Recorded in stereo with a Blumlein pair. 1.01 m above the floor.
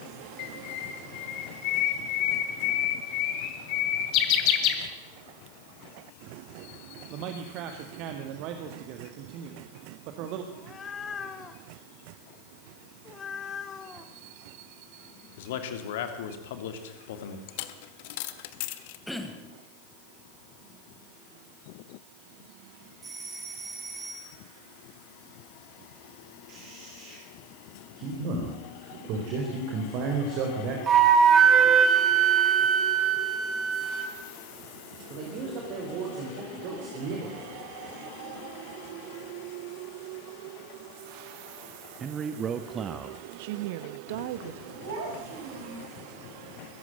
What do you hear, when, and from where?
0.4 s a bird: 40° left, 2.5 m
7.1 s a man speaking: 40° right, 1.8 m
10.5 s a cat meowing: 20° left, 1.3 m
15.4 s a man speaking: 55° left, 3 m
17.5 s a dropped coin: 50° left, 1.2 m
19.1 s throat clearing: straight ahead, 2 m
23.0 s a doorbell: 15° right, 3 m
26.5 s a man speaking: 40° right, 4.5 m
30.9 s a flute: 25° right, 1.8 m
35.1 s a man speaking: 40° right, 4 m
42.0 s a man speaking: 25° right, 1.2 m
43.4 s a woman speaking: 50° right, 0.8 m
44.8 s a child speaking: 55° right, 4.5 m